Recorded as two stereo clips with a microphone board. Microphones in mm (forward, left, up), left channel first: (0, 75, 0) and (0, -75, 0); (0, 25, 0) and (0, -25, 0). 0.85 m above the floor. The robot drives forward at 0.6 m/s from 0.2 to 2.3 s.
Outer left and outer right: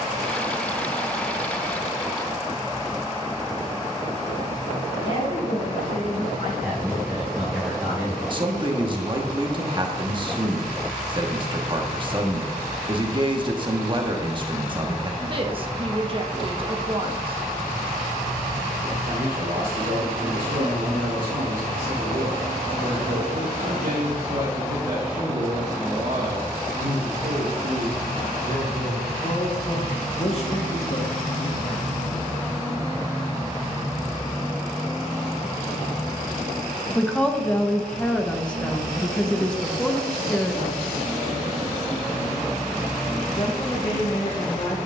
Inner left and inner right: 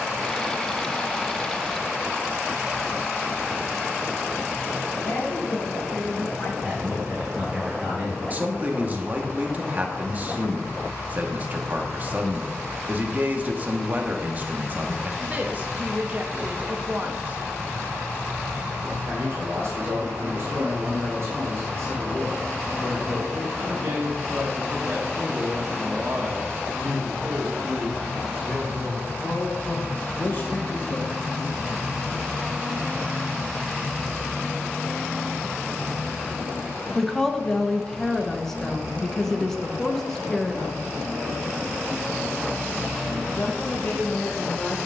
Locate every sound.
5.0 s a woman speaking: 50° left (ahead or behind), 3.5 m
6.6 s a man speaking: 15° right (ahead or behind), 2.5 m
8.3 s a man speaking: 30° right (ahead or behind), 1.2 m
15.2 s a woman speaking: 35° right (ahead or behind), 1.1 m
19.1 s a man speaking: 65° right (ahead or behind), 3 m
23.6 s a man speaking: 60° right (ahead or behind), 1.7 m
28.4 s a man speaking: 30° left (ahead or behind), 3.5 m
30.2 s a man speaking: 40° left (ahead or behind), 1.1 m
37.0 s a woman speaking: 5° left (ahead or behind), 0.8 m
43.3 s a woman speaking: 35° left (ahead or behind), 1.2 m